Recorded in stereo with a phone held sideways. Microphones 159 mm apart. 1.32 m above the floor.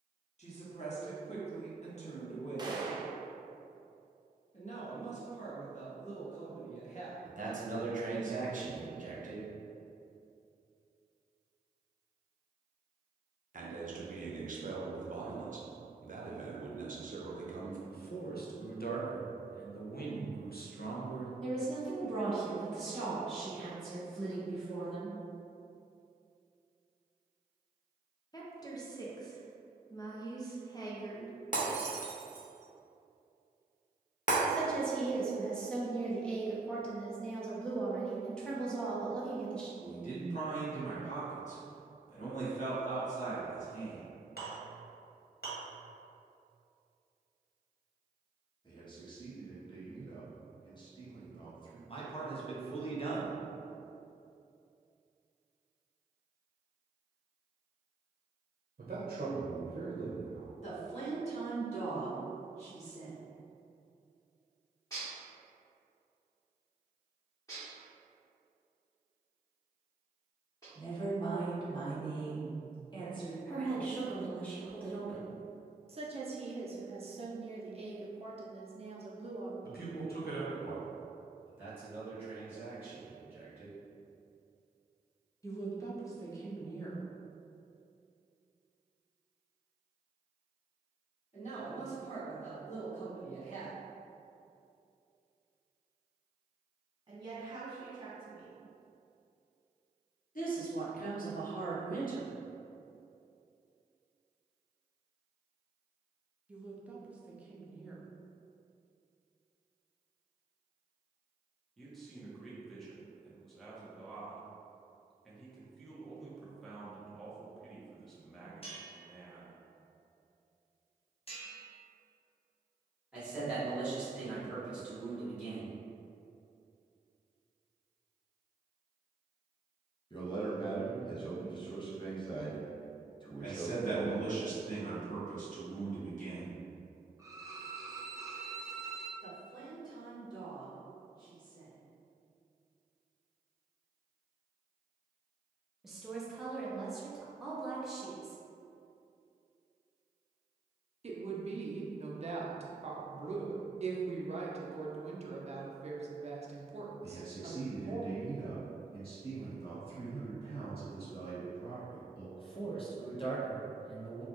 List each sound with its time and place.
0.4 s a woman speaking: 45° left (ahead or behind), 1.0 m
2.6 s a gunshot: 25° right (ahead or behind), 0.5 m
4.5 s a man speaking: 50° left (ahead or behind), 0.7 m
7.2 s a man speaking: 55° right (ahead or behind), 0.9 m
13.5 s a man speaking: 55° right (ahead or behind), 0.7 m
17.9 s a man speaking: 75° left (ahead or behind), 0.6 m
21.4 s a woman speaking: 10° left (ahead or behind), 1.2 m
28.3 s a woman speaking: 25° left (ahead or behind), 0.7 m
31.5 s breaking glass: 55° left (ahead or behind), 0.7 m
34.5 s a woman speaking: 5° left (ahead or behind), 0.8 m
39.8 s a man speaking: 50° left (ahead or behind), 1.5 m
44.4 s a clink: 80° left, 1.1 m
48.6 s a man speaking: 30° left (ahead or behind), 1.1 m
51.9 s a man speaking: 35° left (ahead or behind), 0.8 m
58.8 s a man speaking: 55° right (ahead or behind), 0.8 m
60.6 s a woman speaking: 45° left (ahead or behind), 1.2 m
64.9 s dishes clattering: 20° left (ahead or behind), 1.9 m
70.8 s a woman speaking: 30° left (ahead or behind), 1.2 m
73.5 s a woman speaking: 10° left (ahead or behind), 1.3 m
75.9 s a woman speaking: 40° right (ahead or behind), 0.6 m
79.6 s a man speaking: 75° left (ahead or behind), 1.0 m
81.5 s a man speaking: 15° right (ahead or behind), 2.0 m
85.4 s a woman speaking: 20° left (ahead or behind), 0.7 m
91.3 s a man speaking: 50° left (ahead or behind), 1.2 m
97.1 s a woman speaking: 30° right (ahead or behind), 1.5 m
100.3 s a woman speaking: 60° left (ahead or behind), 1.0 m
106.5 s a woman speaking: 10° right (ahead or behind), 0.5 m
111.8 s a man speaking: centre (ahead or behind), 1.0 m
118.6 s a bell: 35° left (ahead or behind), 0.8 m
123.1 s a man speaking: 5° right (ahead or behind), 1.8 m
130.1 s a man speaking: 30° left (ahead or behind), 0.7 m
133.4 s a man speaking: 55° left (ahead or behind), 1.4 m
137.2 s a violin: 20° right (ahead or behind), 0.5 m
139.2 s a woman speaking: 25° left (ahead or behind), 1.7 m
145.8 s a woman speaking: centre (ahead or behind), 0.6 m
151.0 s a woman speaking: 45° right (ahead or behind), 0.6 m
157.0 s a man speaking: 35° left (ahead or behind), 2.0 m
162.4 s a man speaking: 35° left (ahead or behind), 0.6 m